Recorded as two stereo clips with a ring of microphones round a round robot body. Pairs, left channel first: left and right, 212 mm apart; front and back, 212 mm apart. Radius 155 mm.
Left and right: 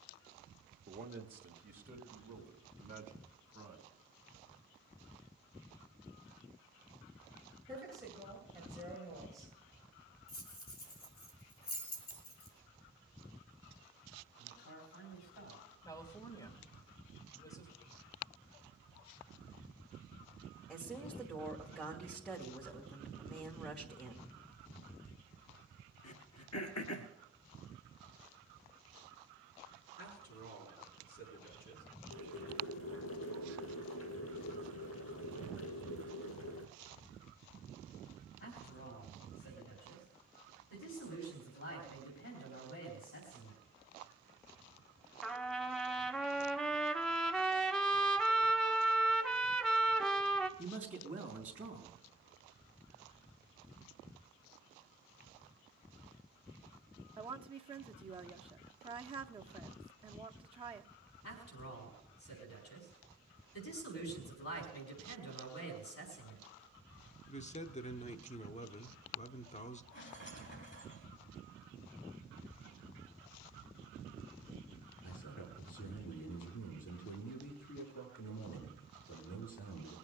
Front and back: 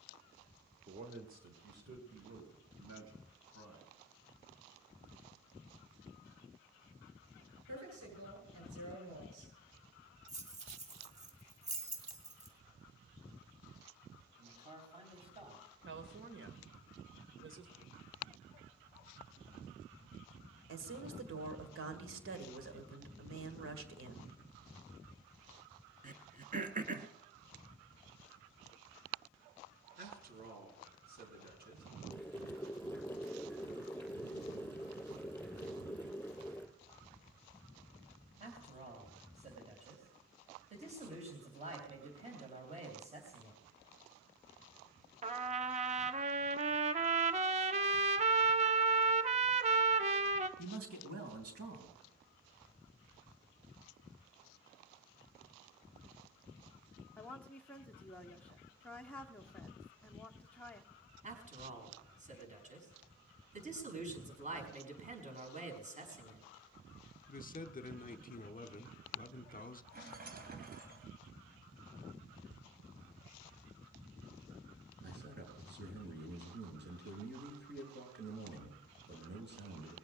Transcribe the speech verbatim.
For one instant, he stood bewildered, imagining crying. Perfect signal and zero noise. The car finally stopped. California. This is... As soon as the door of Gandhi's study was opened, a man rushed in. After all, said the Duchess, After all, said the Duchess, the dissolutions of life may depend on our way of assessing it. You must get well and strong. I want to be friends with you, Alyosha, for I have no friends, and want to try it. After all, said the Duchess, the dissolutions of life may depend on our way of assessing it. It is said that in nineteen eleven, eleven thousand... I sat up with Sir Henry in his rooms until nearly three o'clock in the morning, but no sound of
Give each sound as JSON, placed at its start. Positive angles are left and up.
{"t": 0.9, "sound": "a man speaking", "azimuth_deg": -125, "distance_m": 1.0}
{"t": 7.7, "sound": "a woman speaking", "azimuth_deg": -170, "distance_m": 8.5}
{"t": 10.3, "sound": "keys jangling", "azimuth_deg": 125, "distance_m": 3.0}
{"t": 14.4, "sound": "a man speaking", "azimuth_deg": 120, "distance_m": 3.5}
{"t": 15.8, "sound": "a woman speaking", "azimuth_deg": 165, "distance_m": 2.0}
{"t": 20.7, "sound": "a woman speaking", "azimuth_deg": 180, "distance_m": 2.0}
{"t": 26.0, "sound": "throat clearing", "azimuth_deg": 125, "distance_m": 1.6}
{"t": 30.0, "sound": "a man speaking", "azimuth_deg": 140, "distance_m": 7.0}
{"t": 32.1, "sound": "boiling", "azimuth_deg": 80, "distance_m": 3.0}
{"t": 38.4, "sound": "a man speaking", "azimuth_deg": 125, "distance_m": 3.0}
{"t": 45.2, "sound": "a trumpet", "azimuth_deg": 180, "distance_m": 0.8}
{"t": 50.6, "sound": "a man speaking", "azimuth_deg": -155, "distance_m": 3.0}
{"t": 57.2, "sound": "a woman speaking", "azimuth_deg": -75, "distance_m": 0.7}
{"t": 61.2, "sound": "a man speaking", "azimuth_deg": 125, "distance_m": 5.0}
{"t": 67.3, "sound": "a man speaking", "azimuth_deg": 40, "distance_m": 1.0}
{"t": 69.9, "sound": "a rattle", "azimuth_deg": 135, "distance_m": 3.0}
{"t": 75.0, "sound": "a man speaking", "azimuth_deg": 140, "distance_m": 6.0}